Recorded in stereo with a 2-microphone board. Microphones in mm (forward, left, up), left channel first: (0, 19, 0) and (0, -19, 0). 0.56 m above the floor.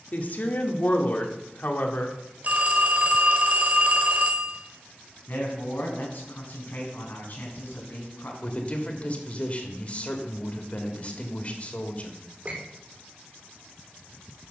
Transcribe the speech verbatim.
A Syrian warlord, however... Therefore, let's concentrate on our chances of being proud. With a different disposition, he certainly would have been a distinguished soldier.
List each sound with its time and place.
0.1 s a woman speaking: 45° left (ahead or behind), 1.6 m
2.4 s a phone ringing: 40° right (ahead or behind), 1.6 m
5.3 s a man speaking: 45° left (ahead or behind), 4.5 m
8.4 s a man speaking: 35° left (ahead or behind), 2 m
12.4 s a squeak: 40° right (ahead or behind), 5 m